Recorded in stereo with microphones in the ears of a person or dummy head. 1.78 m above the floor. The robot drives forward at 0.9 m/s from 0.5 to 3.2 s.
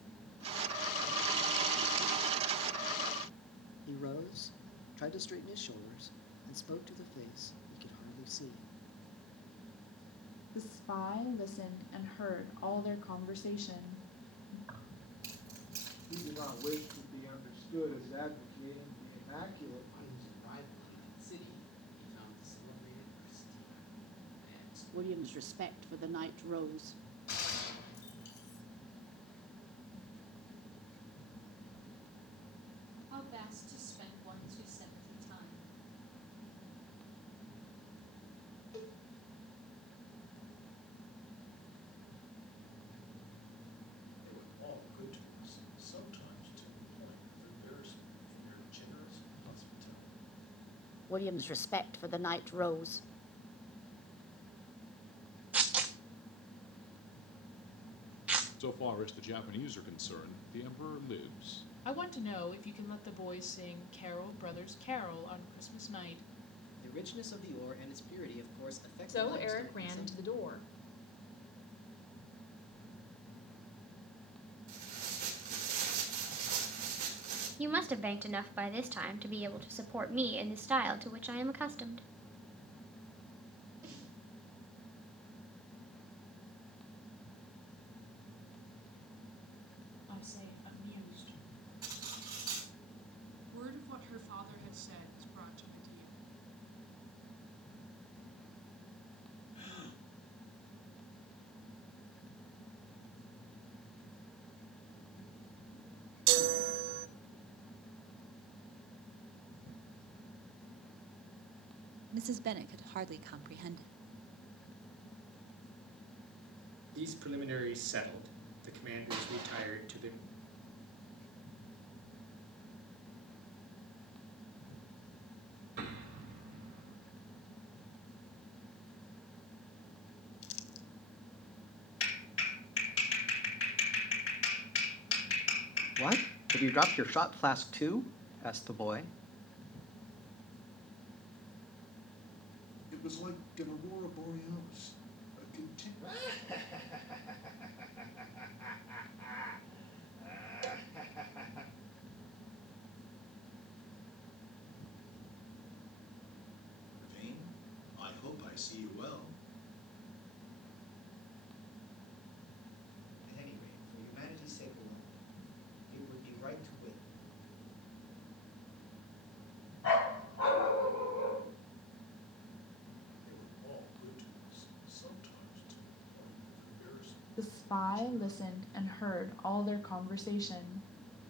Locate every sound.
3.9 s a man speaking: 60° left (ahead or behind), 1.0 m
10.6 s a woman speaking: 70° left (ahead or behind), 1.0 m
14.7 s keys jangling: 20° right (ahead or behind), 5.5 m
16.1 s a man speaking: 20° left (ahead or behind), 3.5 m
19.9 s a man speaking: 65° left (ahead or behind), 6 m
24.9 s a woman speaking: 65° right (ahead or behind), 0.5 m
27.3 s a gunshot: 60° left (ahead or behind), 4 m
33.1 s a woman speaking: 35° right (ahead or behind), 5.5 m
38.7 s a cowbell: 15° left (ahead or behind), 2.5 m
44.2 s a man speaking: 90° left, 8 m
51.1 s a woman speaking: 15° left (ahead or behind), 0.6 m
55.5 s tearing paper: 10° right (ahead or behind), 1.5 m
58.6 s a man speaking: 70° left (ahead or behind), 0.7 m
61.9 s a woman speaking: 35° left (ahead or behind), 1.5 m
66.8 s a man speaking: 55° left (ahead or behind), 1.8 m
69.1 s a woman speaking: 65° left (ahead or behind), 1.2 m
74.7 s tearing paper: 45° right (ahead or behind), 3.5 m
77.6 s a woman speaking: 10° right (ahead or behind), 1.4 m
83.8 s a snare drum: 25° right (ahead or behind), 4 m
90.1 s a woman speaking: 30° left (ahead or behind), 4 m
91.8 s cutlery clinking: 25° right (ahead or behind), 5.5 m
93.5 s a woman speaking: 70° right (ahead or behind), 2.5 m
99.5 s a gasp: 30° left (ahead or behind), 2.5 m
106.3 s a chime: 70° right (ahead or behind), 0.9 m
112.1 s a woman speaking: 55° right (ahead or behind), 0.6 m
117.0 s a man speaking: 70° right (ahead or behind), 3.5 m
119.1 s an explosion: 30° right (ahead or behind), 3 m
125.8 s an explosion: 55° right (ahead or behind), 4 m
130.4 s crumpling: 65° left (ahead or behind), 1.7 m
132.0 s a clap: 80° left, 8 m
136.0 s a man speaking: 5° left (ahead or behind), 0.8 m
142.9 s a man speaking: 50° left (ahead or behind), 3 m
146.0 s laughter: 5° left (ahead or behind), 2 m
150.6 s a cowbell: 55° right (ahead or behind), 0.6 m
157.0 s a man speaking: 75° left (ahead or behind), 6 m
163.3 s a man speaking: 85° left, 6 m
169.8 s a dog barking: 70° left (ahead or behind), 5 m
173.3 s a man speaking: 90° left, 8 m
177.4 s a woman speaking: 15° left (ahead or behind), 1.8 m